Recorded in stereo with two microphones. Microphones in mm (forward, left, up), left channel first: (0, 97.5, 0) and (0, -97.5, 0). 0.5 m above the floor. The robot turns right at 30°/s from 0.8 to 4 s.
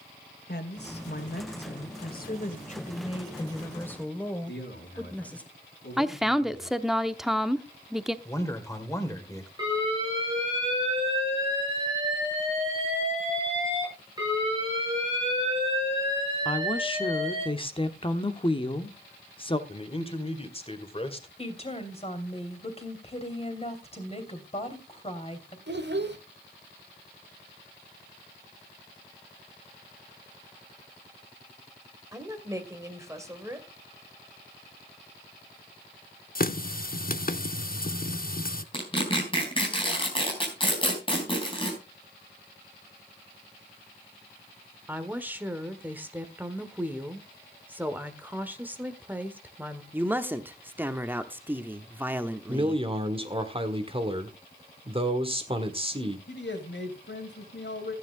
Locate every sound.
0.5 s a woman speaking: 75° left, 2.0 m; by 5.4 s 170° left, 2.0 m
4.4 s a man speaking: 70° left (ahead or behind), 5 m
6.0 s a woman speaking: centre (ahead or behind), 0.7 m
8.2 s a man speaking: 15° left (ahead or behind), 2 m
9.6 s an alarm: 20° right (ahead or behind), 9.5 m
16.4 s a woman speaking: 25° left (ahead or behind), 0.9 m
19.7 s a man speaking: 30° left (ahead or behind), 1.9 m
21.4 s a woman speaking: 30° left (ahead or behind), 3 m
25.7 s a child speaking: 65° right (ahead or behind), 1.1 m
32.1 s a woman speaking: 15° right (ahead or behind), 2 m
36.4 s a running tap: 50° left (ahead or behind), 0.7 m
38.7 s tearing paper: 25° left (ahead or behind), 4 m
44.9 s a woman speaking: 10° right (ahead or behind), 1.2 m
49.9 s a man speaking: 10° right (ahead or behind), 1.0 m
52.5 s a man speaking: 30° right (ahead or behind), 1.5 m
56.3 s a man speaking: 65° left (ahead or behind), 3 m